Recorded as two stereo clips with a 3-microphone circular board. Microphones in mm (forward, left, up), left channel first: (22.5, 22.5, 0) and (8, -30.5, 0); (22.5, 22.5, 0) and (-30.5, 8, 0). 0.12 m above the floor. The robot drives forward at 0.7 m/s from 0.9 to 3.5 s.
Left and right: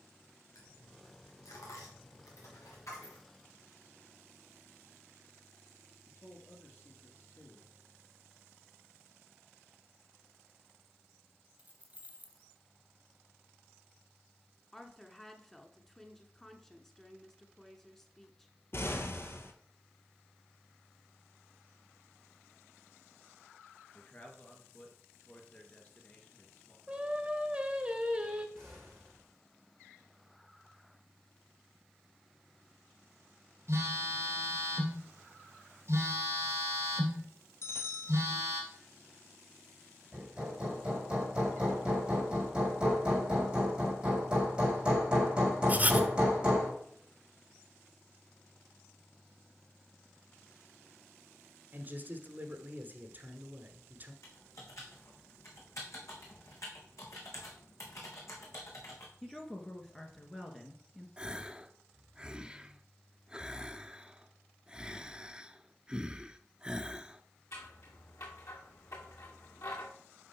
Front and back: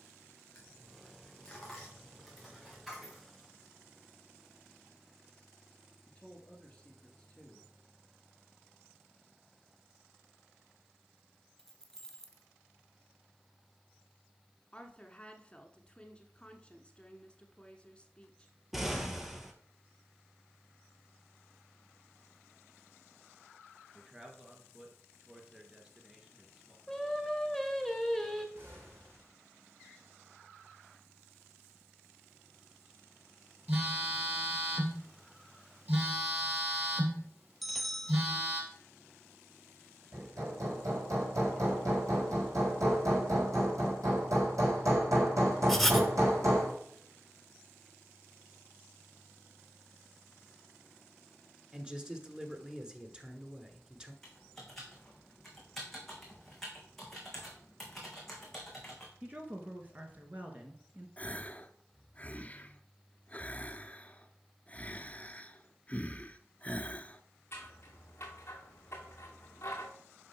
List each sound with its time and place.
0.6 s a dropped coin: 80° left, 3 m; by 3.2 s 110° left, 3.5 m
6.1 s a man speaking: 80° left, 2 m
11.6 s keys jangling: 65° right, 1.3 m
14.7 s a woman speaking: straight ahead, 1.1 m
18.7 s an explosion: 105° left, 1.2 m
23.9 s a man speaking: 120° left, 1.7 m
26.9 s singing: 75° right, 1.4 m
28.6 s an explosion: 155° left, 4.5 m
33.7 s a phone buzzing: 125° right, 2 m
37.6 s a bell: 105° left, 1.1 m
40.1 s hammering: straight behind, 5.5 m
45.7 s writing: 75° right, 1.0 m
51.7 s a man speaking: 105° right, 1.2 m
54.2 s typing on a keyboard: 100° left, 3 m
59.2 s a woman speaking: 155° left, 1.6 m
61.2 s a gasp: 40° right, 0.6 m
67.5 s scissors: 55° left, 2.5 m